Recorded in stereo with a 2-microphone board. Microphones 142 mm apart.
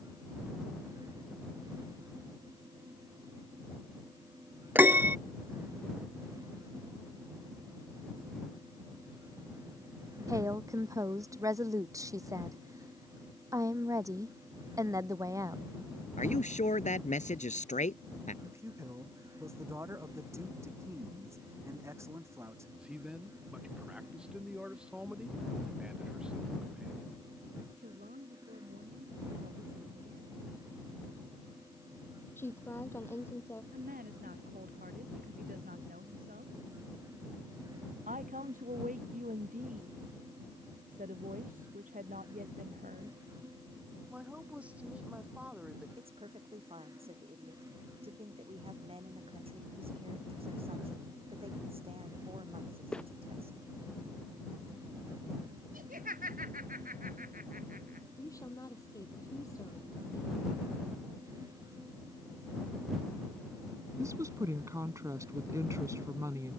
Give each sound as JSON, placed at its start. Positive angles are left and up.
{"t": 4.8, "sound": "a piano", "side_deg": -15}
{"t": 10.3, "sound": "a woman speaking", "side_deg": -25}
{"t": 16.2, "sound": "a man speaking", "side_deg": 60}
{"t": 18.4, "sound": "a man speaking", "side_deg": -20}
{"t": 22.8, "sound": "a man speaking", "side_deg": -5}
{"t": 27.8, "sound": "a woman speaking", "side_deg": -80}
{"t": 32.4, "sound": "a woman speaking", "side_deg": 15}
{"t": 33.7, "sound": "a woman speaking", "side_deg": -85}
{"t": 38.1, "sound": "a woman speaking", "side_deg": -65}
{"t": 44.1, "sound": "a woman speaking", "side_deg": -10}
{"t": 46.0, "sound": "a woman speaking", "side_deg": -40}
{"t": 52.9, "sound": "footsteps", "side_deg": 5}
{"t": 55.7, "sound": "laughter", "side_deg": -75}
{"t": 58.2, "sound": "a woman speaking", "side_deg": 25}
{"t": 64.0, "sound": "a woman speaking", "side_deg": -20}